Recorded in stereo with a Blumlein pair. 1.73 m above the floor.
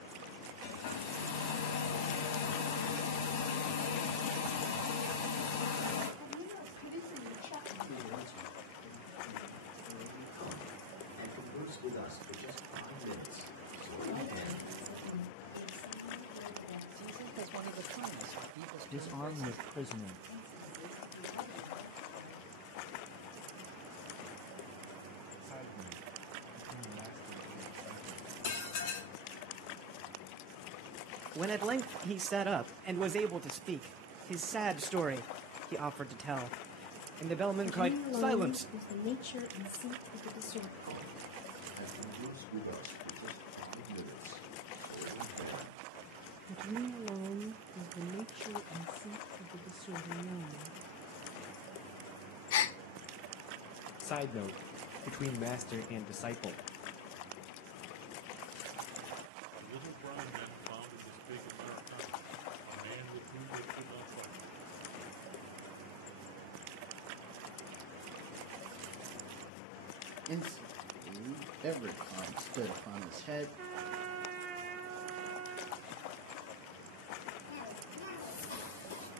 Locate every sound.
0.6 s a hair dryer: 50° left, 3.5 m
6.2 s a woman speaking: 60° left, 2 m
7.7 s a man speaking: 55° left, 2 m
10.3 s a man speaking: 65° left, 4 m
14.0 s a woman speaking: 65° left, 5.5 m
15.5 s a woman speaking: 65° left, 6 m
17.0 s a man speaking: 55° right, 0.5 m
18.9 s a man speaking: 10° left, 0.6 m
20.3 s a woman speaking: 65° left, 3.5 m
25.4 s a man speaking: 25° right, 1.6 m
28.4 s dishes clattering: 60° left, 3 m
31.4 s a man speaking: 20° right, 0.6 m
37.6 s a woman speaking: 55° left, 1.8 m
40.8 s a man speaking: 70° right, 1.5 m
46.5 s a woman speaking: 20° right, 0.6 m
52.5 s a gasp: 60° left, 0.5 m
54.0 s a man speaking: 35° left, 1.1 m
59.6 s a man speaking: 55° right, 0.9 m
70.3 s a man speaking: 30° right, 1.0 m
73.6 s a trumpet: 40° right, 1.3 m
77.5 s a cough: 60° left, 6 m